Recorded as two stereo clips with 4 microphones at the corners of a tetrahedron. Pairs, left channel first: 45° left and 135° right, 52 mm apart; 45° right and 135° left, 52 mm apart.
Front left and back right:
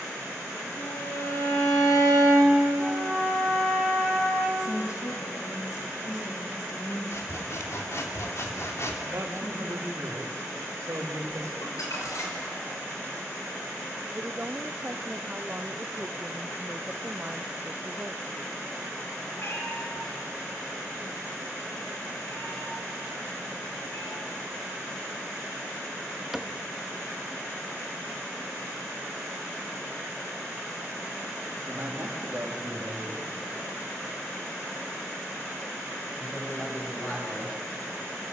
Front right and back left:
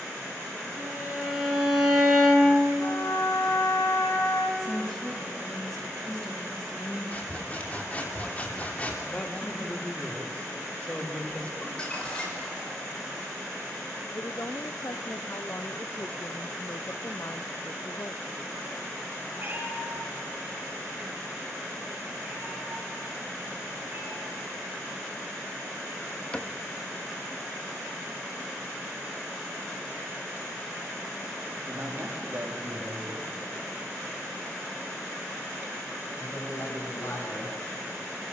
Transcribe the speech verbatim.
It is only a question of how long it will take women to make up their minds to take the work. Semangat dari untuk mulai dimulai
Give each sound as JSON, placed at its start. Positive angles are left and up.
{"t": 0.8, "sound": "a violin", "azimuth_deg": 55, "distance_m": 6.0}
{"t": 2.8, "sound": "a trumpet", "azimuth_deg": -20, "distance_m": 7.5}
{"t": 4.6, "sound": "a woman speaking", "azimuth_deg": 35, "distance_m": 4.0}
{"t": 7.1, "sound": "sawing", "azimuth_deg": 20, "distance_m": 3.0}
{"t": 9.1, "sound": "a man speaking", "azimuth_deg": -110, "distance_m": 3.5}
{"t": 11.6, "sound": "crumpling", "azimuth_deg": 30, "distance_m": 5.5}
{"t": 14.1, "sound": "a woman speaking", "azimuth_deg": -75, "distance_m": 0.6}
{"t": 19.4, "sound": "a cat meowing", "azimuth_deg": 80, "distance_m": 6.0}
{"t": 26.3, "sound": "a cupboard door", "azimuth_deg": -60, "distance_m": 0.9}
{"t": 31.6, "sound": "a man speaking", "azimuth_deg": 175, "distance_m": 4.0}
{"t": 36.2, "sound": "a man speaking", "azimuth_deg": -10, "distance_m": 8.5}